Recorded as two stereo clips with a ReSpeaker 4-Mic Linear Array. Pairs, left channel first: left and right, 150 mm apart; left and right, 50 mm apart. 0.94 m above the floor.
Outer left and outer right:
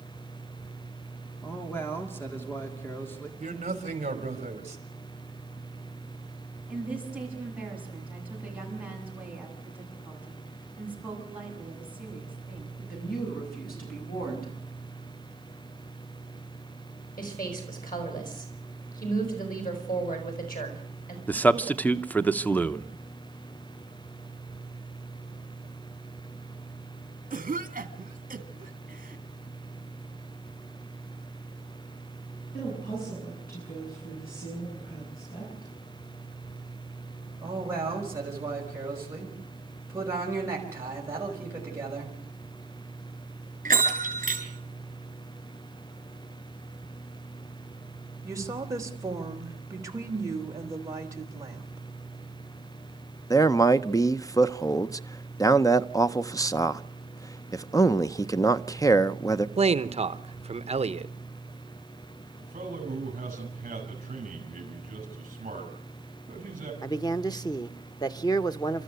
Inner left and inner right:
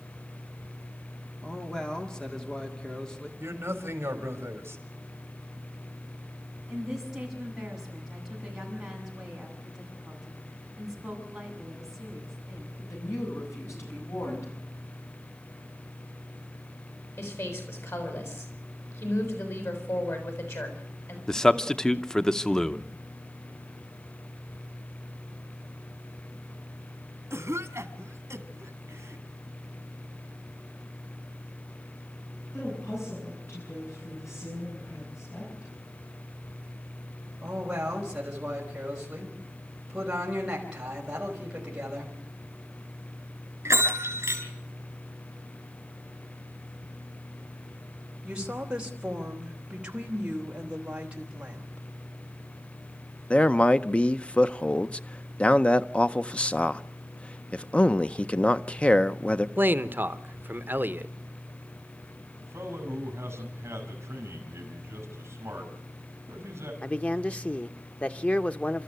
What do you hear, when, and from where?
1.4 s a man speaking: 15° left (ahead or behind), 2.5 m
3.4 s a man speaking: 50° right (ahead or behind), 4 m
6.7 s a woman speaking: 10° right (ahead or behind), 8.5 m
12.8 s a woman speaking: 75° left (ahead or behind), 7.5 m
17.2 s a woman speaking: 70° left (ahead or behind), 6.5 m
21.3 s a man speaking: 10° left (ahead or behind), 0.8 m
27.3 s a cough: 65° right (ahead or behind), 2 m
32.5 s a woman speaking: 70° left (ahead or behind), 8 m
37.4 s a man speaking: 15° right (ahead or behind), 6 m
43.6 s a bell: 60° right (ahead or behind), 4.5 m
48.2 s a woman speaking: 20° right (ahead or behind), 3 m
53.3 s a man speaking: 25° left (ahead or behind), 0.5 m
59.6 s a man speaking: 45° right (ahead or behind), 1.0 m
62.4 s a man speaking: 50° right (ahead or behind), 5 m
66.8 s a man speaking: 25° left (ahead or behind), 0.9 m